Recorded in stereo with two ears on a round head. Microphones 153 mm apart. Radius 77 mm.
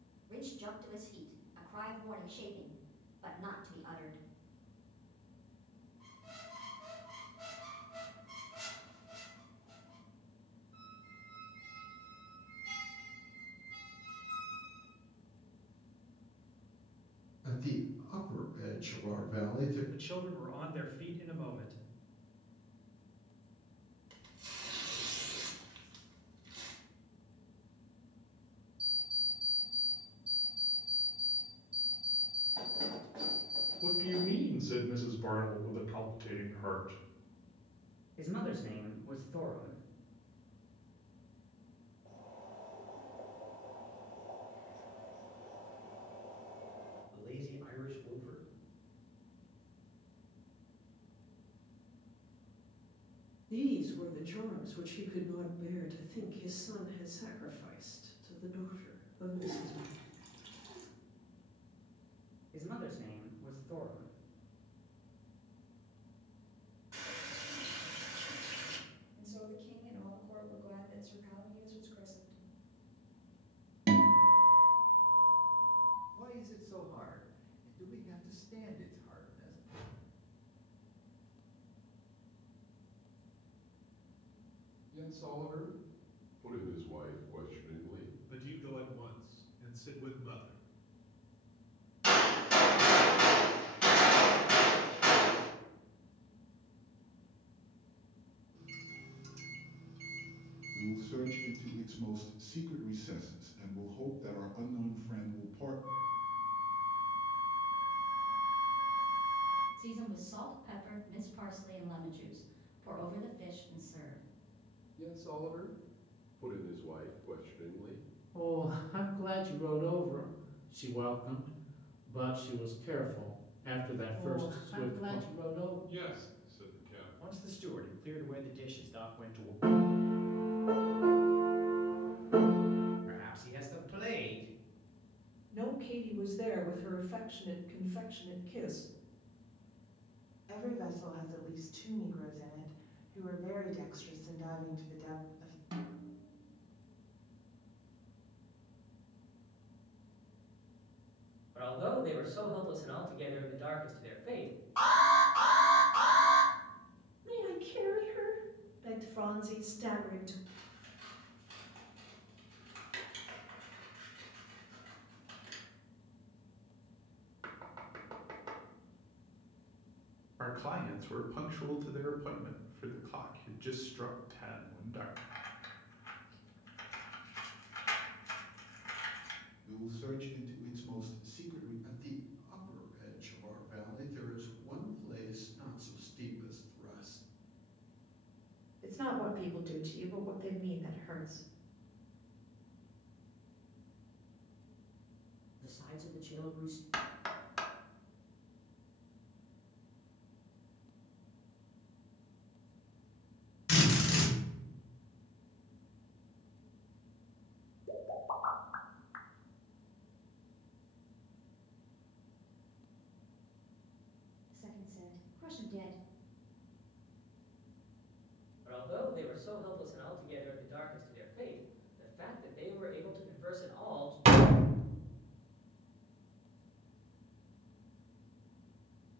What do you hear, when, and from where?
0.3 s a woman speaking: 30° right (ahead or behind), 1.3 m
6.0 s a squeak: centre (ahead or behind), 0.8 m
10.7 s a squeak: 60° right (ahead or behind), 0.9 m
17.4 s a man speaking: 30° left (ahead or behind), 1.8 m
19.9 s a man speaking: 5° left (ahead or behind), 1.0 m
24.1 s tearing paper: 25° right (ahead or behind), 0.7 m
28.8 s an alarm clock: 10° right (ahead or behind), 1.9 m
33.8 s a man speaking: 25° left (ahead or behind), 1.4 m
38.2 s a man speaking: 55° left (ahead or behind), 1.6 m
42.0 s boiling: 55° left (ahead or behind), 1.8 m
47.1 s a man speaking: 5° left (ahead or behind), 1.9 m
53.5 s a woman speaking: 25° left (ahead or behind), 1.1 m
59.4 s a toilet flushing: 30° right (ahead or behind), 0.7 m
62.5 s a man speaking: 15° right (ahead or behind), 0.9 m
66.9 s a running tap: 20° right (ahead or behind), 1.7 m
69.2 s a woman speaking: 35° right (ahead or behind), 1.8 m
73.9 s a guitar: 65° right (ahead or behind), 0.5 m
76.2 s a man speaking: 15° left (ahead or behind), 1.5 m
79.7 s a whoosh: 10° right (ahead or behind), 1.3 m
84.9 s a man speaking: 20° right (ahead or behind), 1.4 m
88.3 s a man speaking: 15° left (ahead or behind), 0.9 m
92.0 s a gunshot: 5° left (ahead or behind), 2.0 m
98.5 s a microwave: 40° right (ahead or behind), 0.6 m
100.7 s a man speaking: 25° right (ahead or behind), 1.2 m
105.8 s a flute: 15° left (ahead or behind), 0.5 m
109.8 s a woman speaking: 35° right (ahead or behind), 1.3 m
115.0 s a man speaking: 15° left (ahead or behind), 1.1 m
118.3 s a man speaking: 15° left (ahead or behind), 1.2 m
124.2 s a man speaking: 30° left (ahead or behind), 1.1 m
125.9 s a man speaking: 30° right (ahead or behind), 1.4 m
127.2 s a man speaking: 5° right (ahead or behind), 0.8 m
129.6 s a piano: 15° right (ahead or behind), 0.6 m
133.1 s a man speaking: 55° right (ahead or behind), 1.4 m
135.5 s a woman speaking: 10° left (ahead or behind), 1.4 m
140.5 s a woman speaking: 25° left (ahead or behind), 1.3 m
145.7 s a snare drum: 30° right (ahead or behind), 0.8 m
151.6 s a man speaking: centre (ahead or behind), 1.7 m
154.8 s an alarm: 15° left (ahead or behind), 1.6 m
157.2 s a woman speaking: 35° right (ahead or behind), 1.7 m
160.5 s scissors: 35° right (ahead or behind), 1.2 m
167.4 s knocking: 25° right (ahead or behind), 0.8 m
170.4 s a man speaking: 15° right (ahead or behind), 0.8 m
175.2 s keys jangling: 15° left (ahead or behind), 0.5 m
179.7 s a man speaking: 10° right (ahead or behind), 1.2 m
181.8 s a man speaking: 10° right (ahead or behind), 1.8 m
188.8 s a woman speaking: 15° right (ahead or behind), 1.5 m
195.6 s a man speaking: 20° left (ahead or behind), 1.6 m
196.9 s knocking: centre (ahead or behind), 0.6 m
203.7 s a drill: 65° left (ahead or behind), 1.2 m
207.9 s a pop: 70° left (ahead or behind), 0.7 m
214.5 s a woman speaking: 40° right (ahead or behind), 1.6 m
218.7 s a man speaking: 25° left (ahead or behind), 1.5 m
224.2 s a door slam: 35° right (ahead or behind), 0.5 m